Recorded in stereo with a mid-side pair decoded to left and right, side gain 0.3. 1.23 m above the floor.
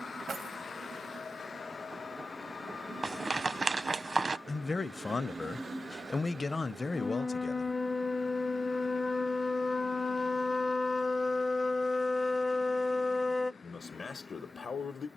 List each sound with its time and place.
0.3 s keys jangling: 70° right, 0.8 m
3.0 s a rattle: 40° right, 0.6 m
4.5 s a man speaking: 40° left, 0.7 m
6.9 s a flute: 30° left, 0.5 m
13.6 s a man speaking: 60° left, 0.8 m